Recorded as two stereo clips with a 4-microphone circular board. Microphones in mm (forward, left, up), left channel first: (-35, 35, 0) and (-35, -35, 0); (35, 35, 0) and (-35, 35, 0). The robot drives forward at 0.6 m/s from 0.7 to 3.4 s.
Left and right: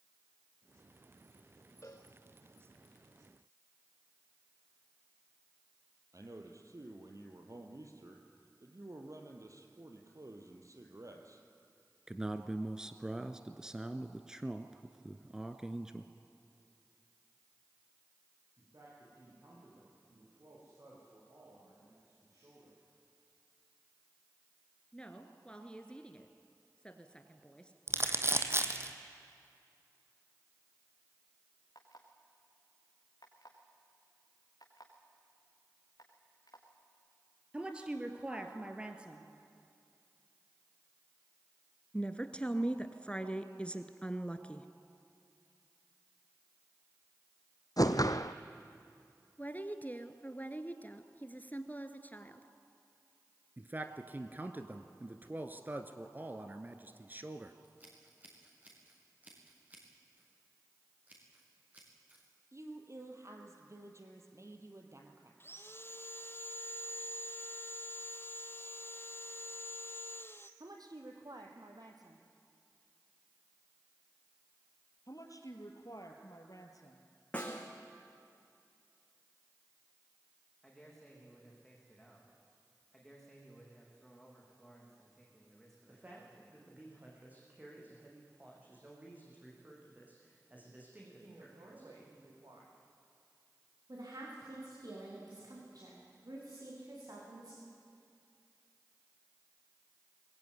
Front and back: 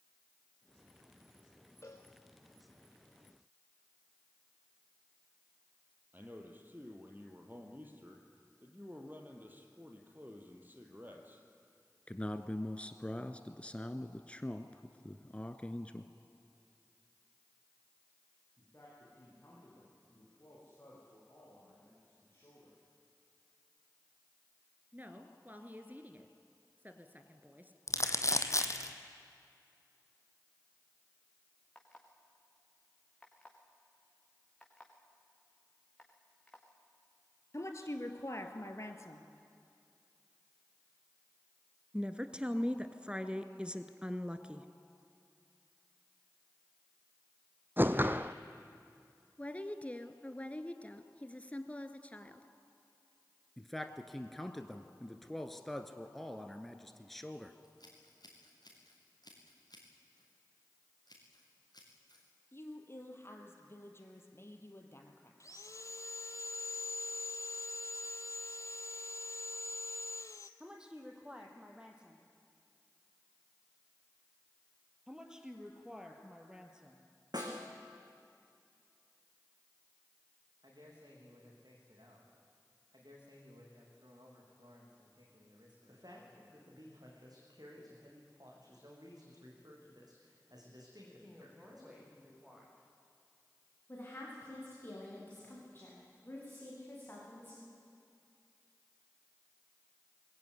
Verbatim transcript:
I noticed too when you were home Easter that you were running to sporty clothes and cigarettes. Could not have been more surprised at the sound of the trump of the archangel. Back to King Cumberland, and the twelve studs were all on our necks and shoulders. No, while he is eating it, said the second voice. How much do you require for my ransom? Never tell me that Friday isn't unlucky. Whether you do or whether you don't, he's as simple as a child. In fact, the king counted them, and the twelve studs were all on Her Majesty's shoulder. You ill-housed villagers made you a democrat. How much do you require for my ransom? How much do you require for my ransom? I dare say he would have faced it out. I dare say he would have thrown over Florence and taken the risk of the fact that the bee huntress carries a heavy paunch is no reason to refer to this as a distinctive characteristic. He replied. With a half-pleased feeling of discomfiture, Ruth seated herself in the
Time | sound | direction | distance
1.8 | a cowbell | 50° left | 2 m
6.1 | a man speaking | 120° right | 3 m
12.1 | a man speaking | 25° right | 1.1 m
18.6 | a man speaking | 55° right | 8 m
24.9 | a woman speaking | 155° left | 1.8 m
27.9 | crumpling | 40° right | 1.6 m
31.8 | an alarm clock | 75° left | 4 m
37.5 | a woman speaking | 20° right | 2 m
41.9 | a woman speaking | 135° left | 1.1 m
47.8 | a whoosh | 120° left | 1.0 m
49.4 | a woman speaking | 55° left | 1.4 m
53.6 | a man speaking | 85° right | 1.4 m
57.6 | scissors | 20° right | 5.5 m
62.5 | a woman speaking | 50° right | 3 m
65.4 | sawing | 40° left | 0.9 m
70.6 | a woman speaking | 100° right | 3.5 m
75.1 | a woman speaking | 100° left | 3 m
77.3 | a snare drum | 165° left | 3.5 m
80.6 | a man speaking | straight behind | 8 m
85.9 | a man speaking | 155° right | 7.5 m
91.0 | a woman speaking | 95° right | 8 m
93.9 | a woman speaking | 60° right | 9 m